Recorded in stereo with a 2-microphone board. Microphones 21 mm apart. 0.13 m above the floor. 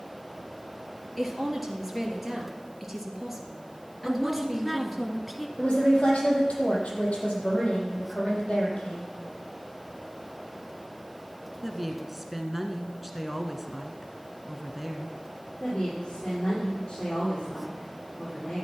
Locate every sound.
1.2 s a woman speaking: 5° right (ahead or behind), 3 m
4.0 s a woman speaking: 5° right (ahead or behind), 1.3 m
5.6 s a woman speaking: 70° left (ahead or behind), 5 m
11.6 s a woman speaking: 10° right (ahead or behind), 1.3 m
15.6 s a woman speaking: 50° left (ahead or behind), 6 m